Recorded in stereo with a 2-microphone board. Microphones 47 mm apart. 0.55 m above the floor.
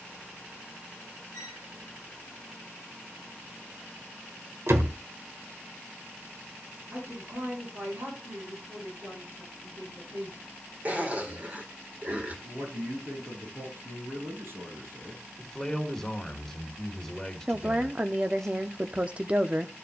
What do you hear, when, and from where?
1.3 s a squeak: 80° right, 8 m
4.7 s a door slam: 70° right (ahead or behind), 1.4 m
6.9 s a woman speaking: 60° right (ahead or behind), 8.5 m
10.8 s a zipper: 40° right (ahead or behind), 2.5 m
12.4 s a man speaking: 55° right (ahead or behind), 8 m
15.4 s a man speaking: 10° left (ahead or behind), 1.7 m
17.5 s a woman speaking: 25° right (ahead or behind), 0.7 m